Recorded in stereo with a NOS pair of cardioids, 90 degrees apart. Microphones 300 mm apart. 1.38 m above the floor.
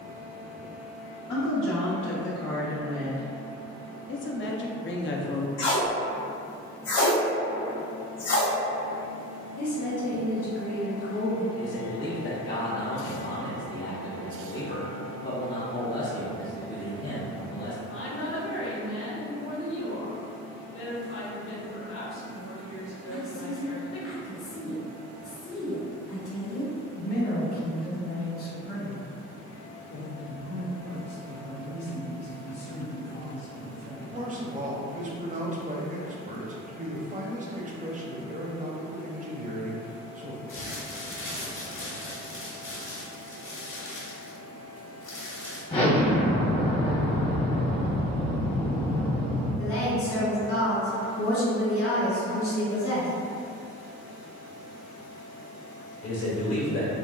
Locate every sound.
1.3 s a woman speaking: 65° left, 1.0 m
4.1 s a woman speaking: 40° left, 0.6 m
5.6 s tape being pulled: 60° left, 0.9 m
9.6 s a woman speaking: 50° left, 1.5 m
11.6 s a man speaking: 30° left, 0.9 m
17.9 s a woman speaking: 50° left, 1.0 m
23.1 s a woman speaking: 50° left, 1.5 m
27.0 s a man speaking: 50° left, 1.4 m
29.9 s a man speaking: 65° left, 1.3 m
34.0 s a man speaking: 25° right, 0.7 m
40.5 s crumpling: 50° left, 1.1 m
45.7 s an explosion: 20° left, 0.8 m
49.6 s a woman speaking: 50° left, 1.5 m
56.0 s a man speaking: 60° left, 1.3 m